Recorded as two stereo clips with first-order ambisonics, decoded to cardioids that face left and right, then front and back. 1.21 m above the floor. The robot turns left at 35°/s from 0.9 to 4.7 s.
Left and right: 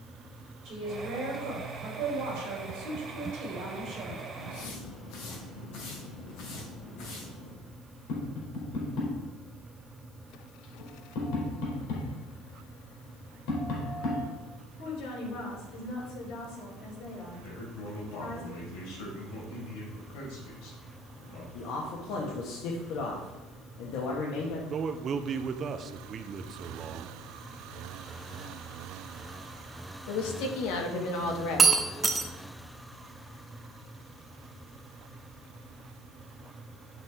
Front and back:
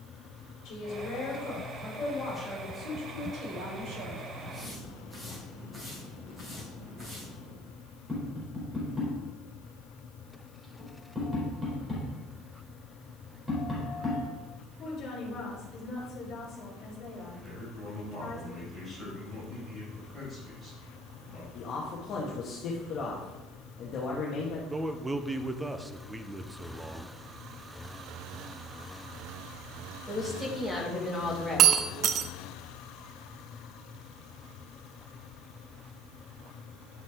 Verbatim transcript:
She is a rare cook, purple washer with soon-to-be tea on her shoulder. Poor Johnny Ross is not so docile as they are. Eric Roman Parker made things certain what we need propensities. The awful plunge was stiff put off, and though I remain at... Though it will be with us if we live so long. It was sticking out of him in all directions.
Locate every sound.
0.7 s a woman speaking: 45° right, 4.5 m; by 4.2 s 160° right, 4.5 m
4.4 s footsteps: 105° left, 3 m; by 7.5 s 110° left, 6 m
8.1 s tapping: 100° left, 3 m
14.8 s a woman speaking: 70° left, 3.5 m
17.4 s a man speaking: 100° left, 5 m
21.5 s a man speaking: 55° left, 1.5 m
24.7 s a man speaking: 110° right, 0.5 m
30.1 s a woman speaking: 100° left, 1.8 m
31.6 s breaking glass: 160° right, 0.6 m